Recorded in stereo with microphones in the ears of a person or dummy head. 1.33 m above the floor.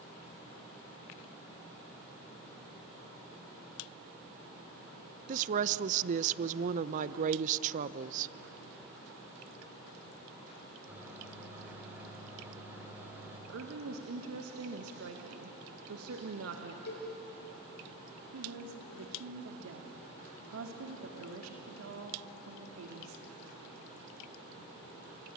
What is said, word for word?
This restlessness was one of my greatest troubles. Irving was interesting and striking, though certainly not weak. He was the king of Devon, husband of the rich Dol Hayes.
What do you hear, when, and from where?
5.3 s a woman speaking: 40° right (ahead or behind), 0.8 m
10.9 s a microwave: 10° right (ahead or behind), 4.5 m
13.5 s a woman speaking: 75° right (ahead or behind), 1.8 m
16.9 s a cowbell: 50° left (ahead or behind), 4.5 m
18.3 s a woman speaking: 80° right, 2.5 m